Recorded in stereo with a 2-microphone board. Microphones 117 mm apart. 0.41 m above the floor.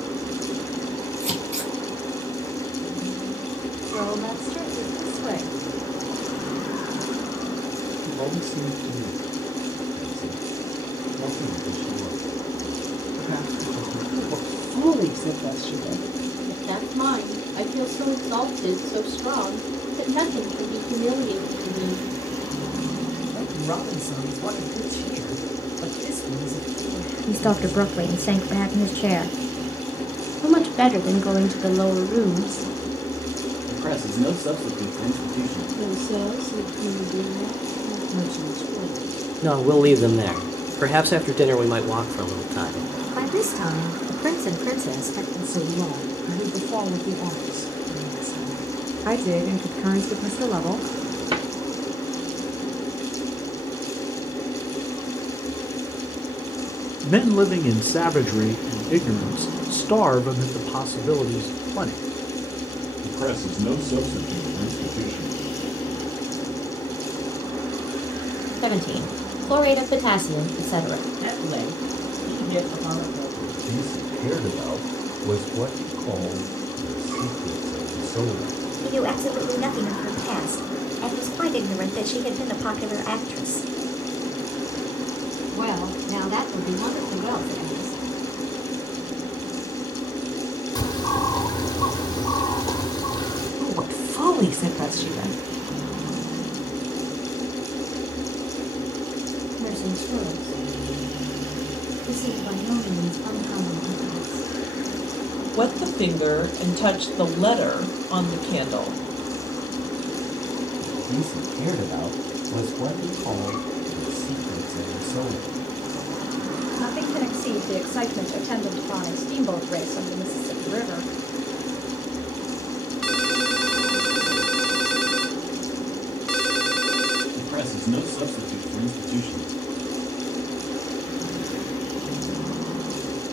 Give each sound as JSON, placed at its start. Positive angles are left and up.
{"t": 1.2, "sound": "scissors", "side_deg": -85, "distance_m": 2.5}
{"t": 3.9, "sound": "a woman speaking", "side_deg": -5, "distance_m": 1.6}
{"t": 8.1, "sound": "a man speaking", "side_deg": -70, "distance_m": 5.0}
{"t": 14.1, "sound": "a woman speaking", "side_deg": -60, "distance_m": 5.5}
{"t": 16.5, "sound": "a woman speaking", "side_deg": -75, "distance_m": 5.5}
{"t": 23.3, "sound": "a man speaking", "side_deg": 20, "distance_m": 1.6}
{"t": 27.3, "sound": "a woman speaking", "side_deg": 15, "distance_m": 0.7}
{"t": 30.4, "sound": "a woman speaking", "side_deg": 5, "distance_m": 0.7}
{"t": 33.7, "sound": "a man speaking", "side_deg": -30, "distance_m": 1.2}
{"t": 35.8, "sound": "a woman speaking", "side_deg": -70, "distance_m": 4.5}
{"t": 38.1, "sound": "a woman speaking", "side_deg": -80, "distance_m": 5.0}
{"t": 39.4, "sound": "a man speaking", "side_deg": -15, "distance_m": 0.9}
{"t": 43.1, "sound": "a woman speaking", "side_deg": -25, "distance_m": 1.2}
{"t": 45.3, "sound": "a woman speaking", "side_deg": -45, "distance_m": 1.6}
{"t": 49.0, "sound": "a woman speaking", "side_deg": -20, "distance_m": 0.8}
{"t": 51.3, "sound": "a cupboard door", "side_deg": -45, "distance_m": 1.0}
{"t": 57.0, "sound": "a man speaking", "side_deg": 15, "distance_m": 0.9}
{"t": 63.0, "sound": "a man speaking", "side_deg": -35, "distance_m": 1.3}
{"t": 68.6, "sound": "a woman speaking", "side_deg": 40, "distance_m": 1.4}
{"t": 71.2, "sound": "a man speaking", "side_deg": -65, "distance_m": 5.0}
{"t": 73.4, "sound": "a man speaking", "side_deg": -20, "distance_m": 1.3}
{"t": 78.8, "sound": "a woman speaking", "side_deg": 10, "distance_m": 1.2}
{"t": 85.5, "sound": "a woman speaking", "side_deg": -70, "distance_m": 4.5}
{"t": 90.8, "sound": "a bird", "side_deg": 35, "distance_m": 0.8}
{"t": 93.6, "sound": "a woman speaking", "side_deg": -20, "distance_m": 1.4}
{"t": 99.6, "sound": "a woman speaking", "side_deg": -65, "distance_m": 2.5}
{"t": 105.6, "sound": "a woman speaking", "side_deg": 50, "distance_m": 1.6}
{"t": 110.8, "sound": "a man speaking", "side_deg": -55, "distance_m": 2.5}
{"t": 116.8, "sound": "a woman speaking", "side_deg": 10, "distance_m": 2.0}
{"t": 123.0, "sound": "a ringtone", "side_deg": 5, "distance_m": 0.8}
{"t": 127.3, "sound": "a man speaking", "side_deg": -75, "distance_m": 3.0}